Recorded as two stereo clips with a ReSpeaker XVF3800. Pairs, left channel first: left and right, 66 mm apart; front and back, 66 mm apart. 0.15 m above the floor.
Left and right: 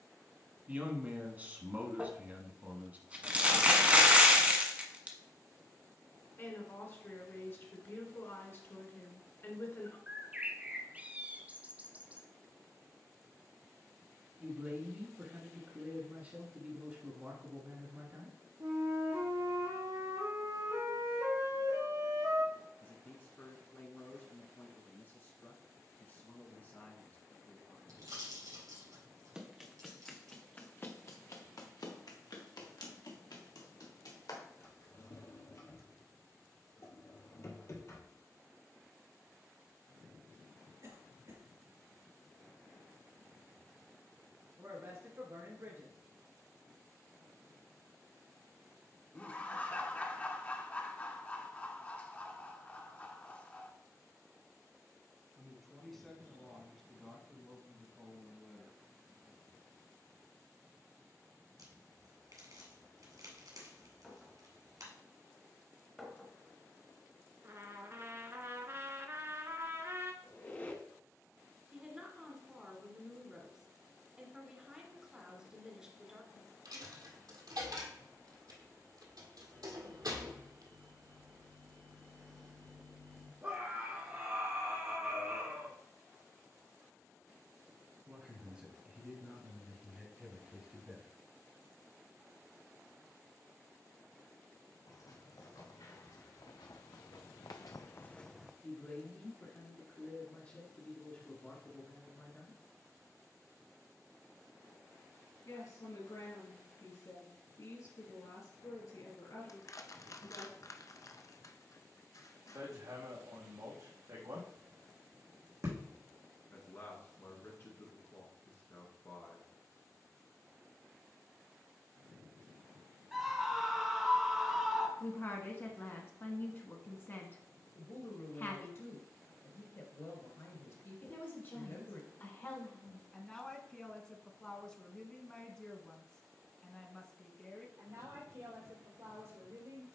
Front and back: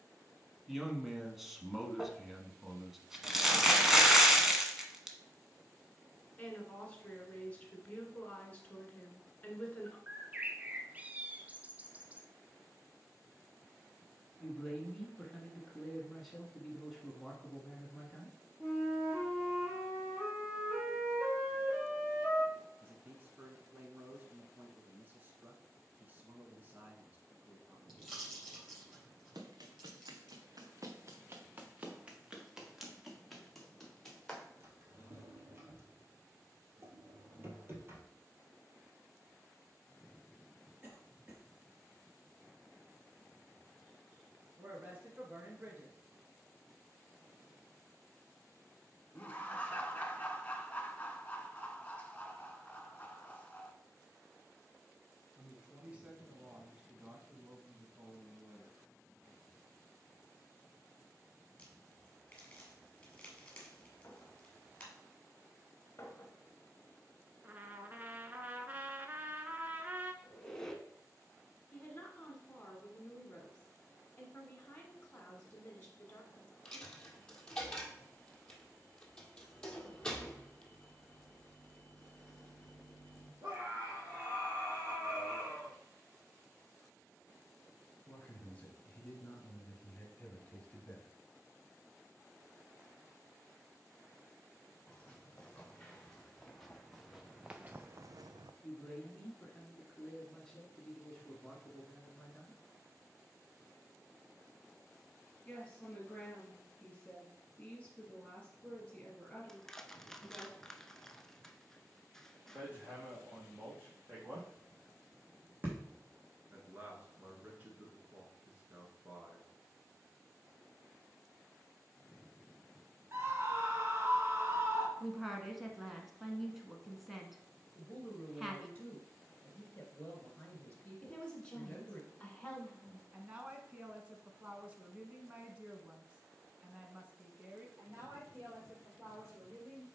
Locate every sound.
0.7 s a man speaking: 95° right, 1.2 m
2.0 s crumpling: 105° right, 1.1 m
6.4 s a woman speaking: 55° left, 1.5 m
10.1 s a bird: 135° right, 0.7 m
14.4 s a man speaking: 85° right, 1.1 m
18.6 s a flute: 110° right, 2.5 m
22.8 s a man speaking: 135° left, 1.4 m
27.9 s a pop: 95° right, 4 m
29.4 s running footsteps: 165° right, 1.4 m; by 34.4 s 80° left, 2.5 m
34.6 s a drawer: 130° left, 1.5 m
40.8 s a cough: 120° right, 3 m
44.6 s a man speaking: 130° right, 2 m
49.1 s laughter: 45° left, 1.2 m
55.4 s a man speaking: 170° left, 1.2 m
61.6 s a crack: 75° right, 2.5 m
64.0 s a clink: straight ahead, 1.2 m
67.4 s a trumpet: 125° right, 0.8 m
70.2 s a squeak: 70° left, 0.9 m
71.7 s a woman speaking: 30° right, 1.3 m
76.7 s a dropped coin: 80° right, 1.3 m
83.4 s a scream: 150° right, 2.5 m
88.1 s a man speaking: 35° right, 1.7 m
94.9 s footsteps: 75° left, 3 m; by 98.5 s 170° right, 0.6 m
98.6 s a man speaking: 65° left, 1.4 m
105.5 s a woman speaking: 70° left, 3 m
109.5 s crushing: 80° left, 0.6 m
112.5 s hammering: 115° right, 3 m
116.5 s a man speaking: 125° left, 1.8 m
123.1 s a scream: 175° right, 1.5 m
125.0 s a woman speaking: 95° left, 1.2 m
127.8 s a woman speaking: 60° left, 1.8 m
131.0 s a woman speaking: 60° left, 1.6 m
133.1 s a woman speaking: 150° left, 1.1 m
137.8 s a woman speaking: 130° right, 3.5 m